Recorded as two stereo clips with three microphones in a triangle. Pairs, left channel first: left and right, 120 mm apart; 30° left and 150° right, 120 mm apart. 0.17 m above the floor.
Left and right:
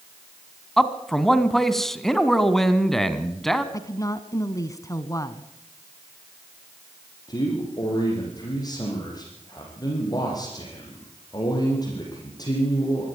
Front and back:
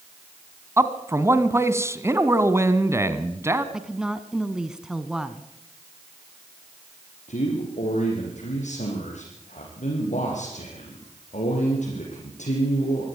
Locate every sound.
0.8 s a man speaking: 175° left, 1.6 m
3.7 s a woman speaking: 130° left, 1.2 m
7.3 s a man speaking: 35° left, 6.5 m